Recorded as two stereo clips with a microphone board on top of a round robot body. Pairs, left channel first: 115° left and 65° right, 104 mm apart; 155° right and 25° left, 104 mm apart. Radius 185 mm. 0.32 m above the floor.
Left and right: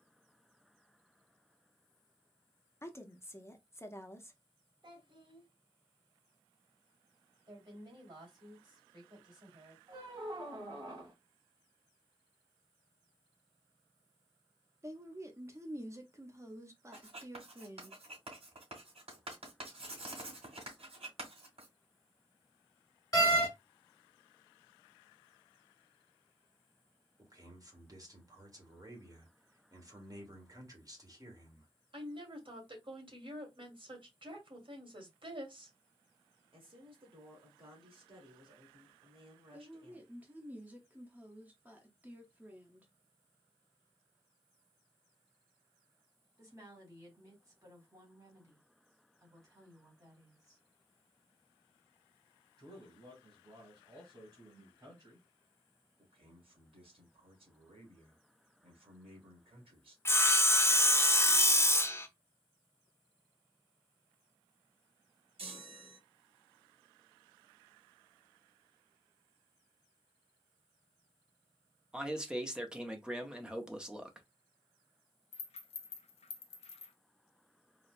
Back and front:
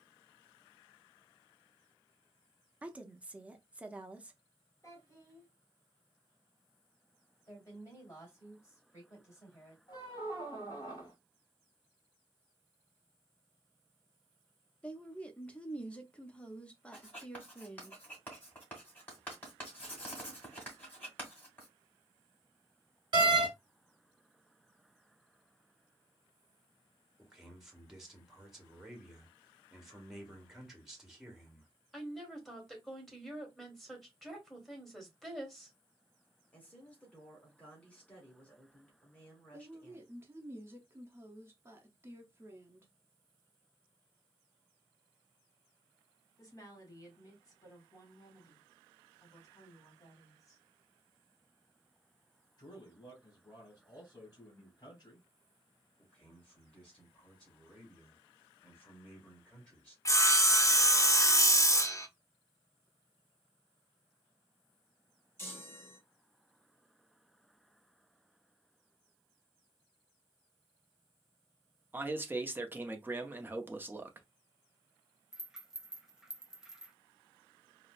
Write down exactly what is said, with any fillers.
I didn't see it, said Alice. Betty. There have been many lawsuits, frequent disinherit. They were written to the music composed by a dear friend. Who came from distant parts of Arabia and from neighboring countries to hear him. I never thought that going to Europe meant such dreadful things as this. As soon as the door of Gandhi's study was opened, a man rushed in. They were written to the music composed by a dear friend. This malady admits but of one remedy. I will tell you what that is. Surely luck has brought us also to a new country. Who came from distant parts of Arabia and from neighboring countries. On his face there came a grim and hopeless look.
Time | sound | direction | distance
2.8 | a woman speaking | 85° left | 0.9 m
4.8 | a child speaking | 100° right | 1.5 m
7.5 | a woman speaking | 105° right | 2.5 m
9.9 | a squeak | 110° right | 2 m
14.8 | a woman speaking | 90° right | 1.0 m
16.9 | writing | 85° right | 2 m
23.1 | a door slam | 60° left | 1.3 m
27.2 | a man speaking | 60° right | 1.7 m
31.9 | a woman speaking | 70° right | 1.8 m
36.5 | a woman speaking | 80° right | 1.8 m
39.5 | a woman speaking | 10° right | 1.2 m
46.4 | a woman speaking | 115° right | 2 m
52.6 | a man speaking | 115° right | 2 m
56.0 | a man speaking | 80° right | 2.0 m
60.0 | sawing | 165° left | 0.8 m
65.4 | a chime | 90° right | 2.5 m
71.9 | a man speaking | straight ahead | 0.9 m
75.3 | a rattle | 105° left | 0.6 m